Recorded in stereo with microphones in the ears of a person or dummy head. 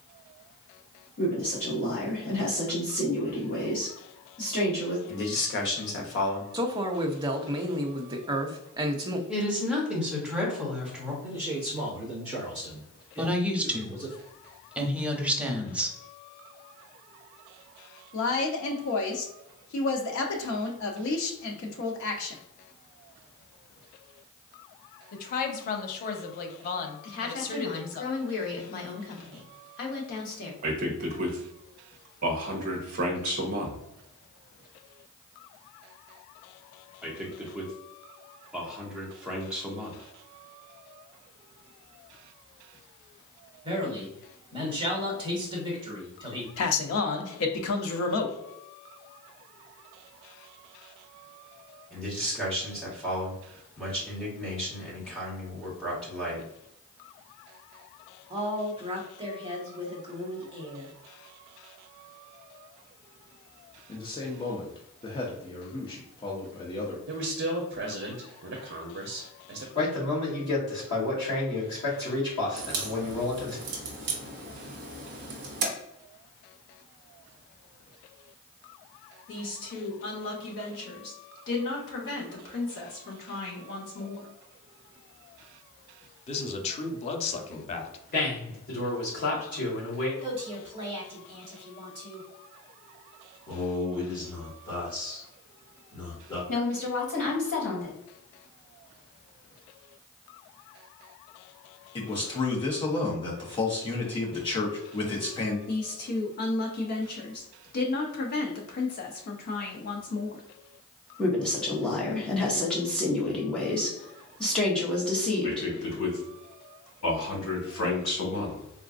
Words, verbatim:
Reuben is such a liar and has such insinuating ways. A stranger with... In the discussions that followed. So far we've dealt mainly with the Earth and its moon. It is nothing so dreadful after all. A shade smaller than Charleston. But I used to, and he understands. Lithe and poised, he was the epitome of leashed and controlled action. The tribes around the shores of Lake Vaughn had asserted themselves. Growing weary of my own company, I went downstairs. I think that with a hundred francs a month, I think that with a hundred francs a month. Verily, man shall not taste of victory till he, passing on, it becomes remote. In the discussions that followed, much indignation and economy were brought to light. All dropped their heads with a gloomy air. In the same moment, the head of the Arouge, followed by the other. There was still a president and a Congress. As a right the moment you get this, by what train you expect to reach Boston when you roll into the... These two unlucky ventures did not prevent the princess from trying once more. This is a true blood-sucking bat. Bang! The door was clapped to and away. Go to your play-acting aunt if you want to. Oh, it is not thus. Not thus. No, Mister Watson, I'm set on it. It was through this alone that the false unity of the church with its fan... These two unlucky ventures did not prevent the princess from trying once more. Reuben is such a liar and has such insinuating ways. The stranger was deceived. I think that with a hundred francs a month,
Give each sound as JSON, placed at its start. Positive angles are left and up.
{"t": 1.2, "sound": "a woman speaking", "side_deg": 40, "distance_m": 1.1}
{"t": 5.1, "sound": "a man speaking", "side_deg": 60, "distance_m": 1.0}
{"t": 6.5, "sound": "a man speaking", "side_deg": -25, "distance_m": 0.5}
{"t": 9.3, "sound": "a woman speaking", "side_deg": -5, "distance_m": 1.4}
{"t": 11.2, "sound": "a man speaking", "side_deg": 30, "distance_m": 1.6}
{"t": 13.2, "sound": "a woman speaking", "side_deg": -10, "distance_m": 0.6}
{"t": 18.1, "sound": "a woman speaking", "side_deg": 60, "distance_m": 0.8}
{"t": 25.1, "sound": "a woman speaking", "side_deg": 50, "distance_m": 0.7}
{"t": 27.0, "sound": "a woman speaking", "side_deg": 60, "distance_m": 1.0}
{"t": 30.6, "sound": "a man speaking", "side_deg": -50, "distance_m": 0.9}
{"t": 37.0, "sound": "a man speaking", "side_deg": -10, "distance_m": 0.9}
{"t": 43.6, "sound": "a man speaking", "side_deg": -30, "distance_m": 1.3}
{"t": 46.6, "sound": "a man speaking", "side_deg": 70, "distance_m": 0.7}
{"t": 51.9, "sound": "a man speaking", "side_deg": 0, "distance_m": 1.4}
{"t": 58.3, "sound": "a woman speaking", "side_deg": -30, "distance_m": 1.0}
{"t": 63.9, "sound": "a man speaking", "side_deg": 20, "distance_m": 0.6}
{"t": 67.1, "sound": "a man speaking", "side_deg": -65, "distance_m": 0.6}
{"t": 69.8, "sound": "a man speaking", "side_deg": 30, "distance_m": 2.0}
{"t": 72.6, "sound": "a crack", "side_deg": -45, "distance_m": 1.2}
{"t": 79.3, "sound": "a woman speaking", "side_deg": 60, "distance_m": 1.2}
{"t": 86.3, "sound": "a man speaking", "side_deg": 30, "distance_m": 0.7}
{"t": 88.1, "sound": "a man speaking", "side_deg": 50, "distance_m": 1.4}
{"t": 90.2, "sound": "a woman speaking", "side_deg": -30, "distance_m": 1.3}
{"t": 93.5, "sound": "a man speaking", "side_deg": 25, "distance_m": 1.7}
{"t": 96.5, "sound": "a woman speaking", "side_deg": 65, "distance_m": 1.6}
{"t": 102.0, "sound": "a man speaking", "side_deg": 25, "distance_m": 0.8}
{"t": 105.7, "sound": "a woman speaking", "side_deg": 50, "distance_m": 0.7}
{"t": 111.2, "sound": "a woman speaking", "side_deg": 0, "distance_m": 1.0}
{"t": 115.4, "sound": "a man speaking", "side_deg": 75, "distance_m": 1.5}